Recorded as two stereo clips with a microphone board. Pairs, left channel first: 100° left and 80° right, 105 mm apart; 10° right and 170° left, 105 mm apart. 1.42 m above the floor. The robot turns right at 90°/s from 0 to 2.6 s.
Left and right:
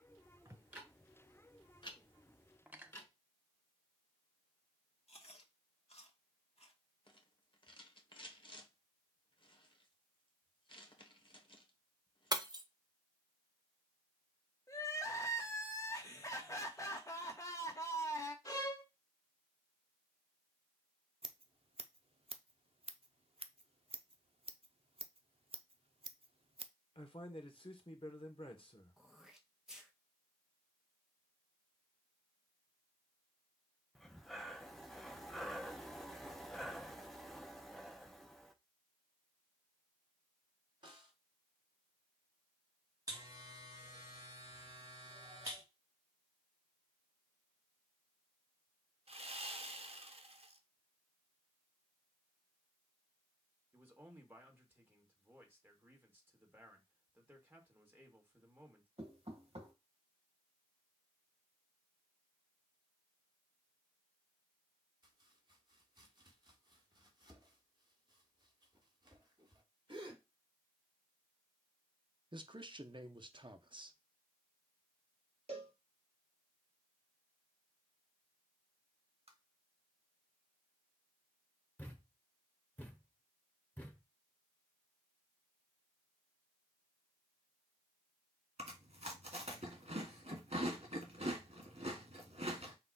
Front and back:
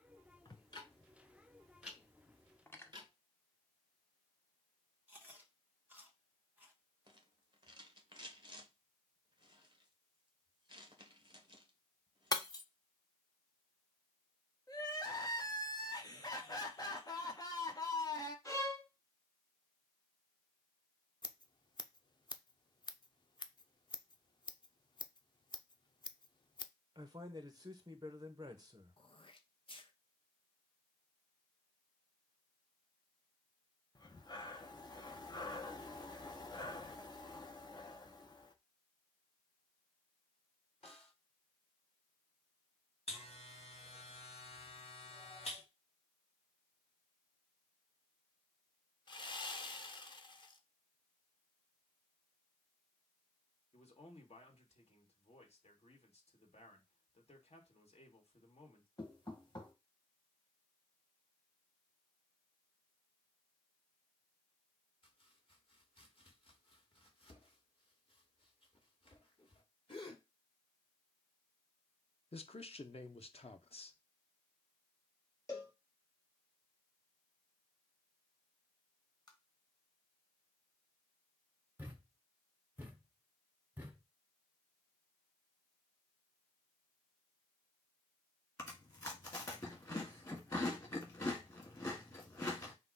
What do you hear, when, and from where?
0.5 s ticking: 40° right, 1.5 m; by 3.1 s 155° left, 1.5 m
2.7 s cutlery clinking: 25° right, 0.8 m
5.1 s chewing: 100° left, 1.2 m
7.1 s a rattle: 130° left, 1.0 m
12.3 s breaking glass: 45° right, 0.7 m
14.7 s crying: 40° left, 1.0 m
18.4 s a violin: 45° left, 1.2 m
21.2 s scissors: 60° right, 0.6 m
26.9 s a man speaking: 120° left, 1.1 m
29.0 s throat clearing: 5° left, 0.9 m
34.0 s breathing: 10° left, 0.7 m
40.8 s a snare drum: 35° right, 4 m
43.1 s a buzzer: 25° right, 2.5 m
49.1 s sawing: 60° right, 0.7 m
53.7 s a man speaking: 10° right, 1.5 m
59.0 s knocking: 55° right, 1.7 m
65.0 s chopping: 35° right, 1.6 m
69.9 s a gasp: 45° right, 1.9 m
72.3 s a man speaking: 35° right, 0.7 m
75.5 s a cowbell: 70° right, 2.5 m
79.3 s tapping: 60° right, 1.4 m
81.8 s a thud: 140° left, 1.1 m
88.6 s chewing: 70° right, 1.8 m